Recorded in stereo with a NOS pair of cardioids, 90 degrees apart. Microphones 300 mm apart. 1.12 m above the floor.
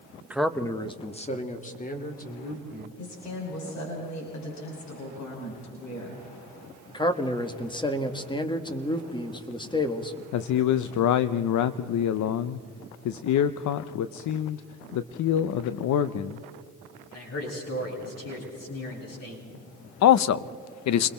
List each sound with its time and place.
0.3 s a man speaking: 5° right, 0.9 m; by 2.9 s 30° left, 4.5 m
3.0 s a woman speaking: 60° left, 7 m
6.9 s a man speaking: 15° left, 1.9 m
10.3 s a man speaking: 70° left, 0.7 m
17.1 s a man speaking: 50° left, 10 m
20.0 s a man speaking: 60° left, 0.8 m